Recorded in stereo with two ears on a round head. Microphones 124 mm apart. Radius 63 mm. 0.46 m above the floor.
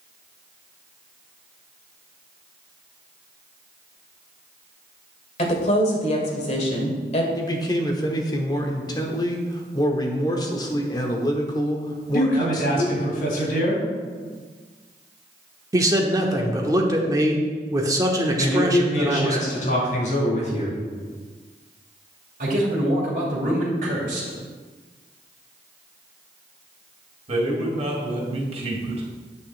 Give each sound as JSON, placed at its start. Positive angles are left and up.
{"t": 5.4, "sound": "a woman speaking", "side_deg": 45, "distance_m": 2.0}
{"t": 7.3, "sound": "a man speaking", "side_deg": 25, "distance_m": 1.1}
{"t": 12.1, "sound": "a man speaking", "side_deg": 70, "distance_m": 3.0}
{"t": 15.7, "sound": "a man speaking", "side_deg": -25, "distance_m": 1.1}
{"t": 18.4, "sound": "a man speaking", "side_deg": 50, "distance_m": 4.0}
{"t": 22.4, "sound": "a man speaking", "side_deg": -55, "distance_m": 2.5}
{"t": 27.3, "sound": "a man speaking", "side_deg": -45, "distance_m": 2.0}